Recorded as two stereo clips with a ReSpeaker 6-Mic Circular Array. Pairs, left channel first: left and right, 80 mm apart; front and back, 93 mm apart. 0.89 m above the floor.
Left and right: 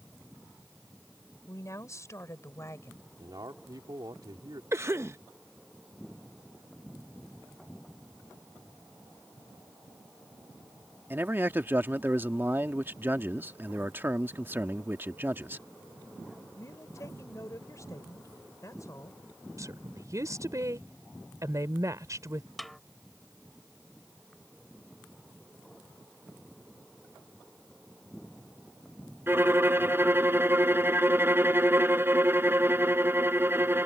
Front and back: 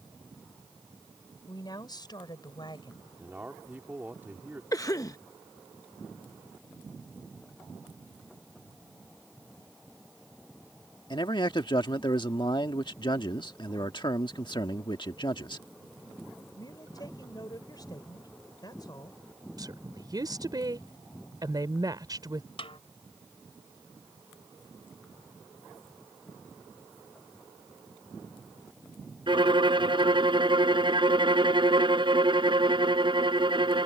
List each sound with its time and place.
1.5 s a woman speaking: 40° left; by 3.1 s 35° left
3.2 s a man speaking: 115° right
4.7 s a cough: 40° right
11.1 s a man speaking: 30° right
16.6 s a man speaking: 40° left
19.6 s a woman speaking: 135° right
22.6 s a snare drum: straight ahead
29.3 s a violin: 155° right